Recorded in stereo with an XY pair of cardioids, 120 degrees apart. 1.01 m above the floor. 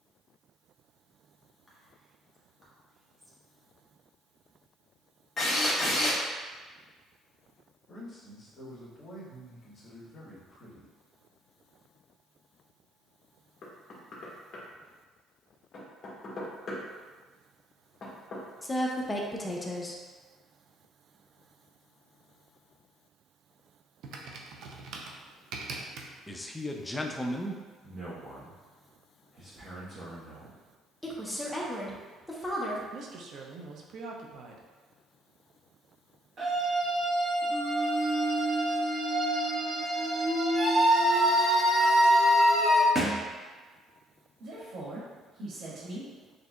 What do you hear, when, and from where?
1.7 s whispering: 15° right, 1.5 m
5.4 s a drill: 35° left, 1.7 m
7.9 s a man speaking: 45° left, 1.6 m
13.6 s knocking: 45° left, 1.1 m
18.6 s a woman speaking: 20° left, 0.6 m
24.0 s typing on a keyboard: 65° right, 0.6 m
26.3 s a man speaking: 15° left, 0.5 m
27.8 s a man speaking: 25° right, 1.0 m
31.0 s a woman speaking: 5° left, 1.0 m
32.9 s a woman speaking: 60° right, 0.8 m
36.4 s a scream: 40° right, 1.3 m
43.0 s a thud: 15° right, 0.8 m
44.4 s a woman speaking: 55° right, 1.8 m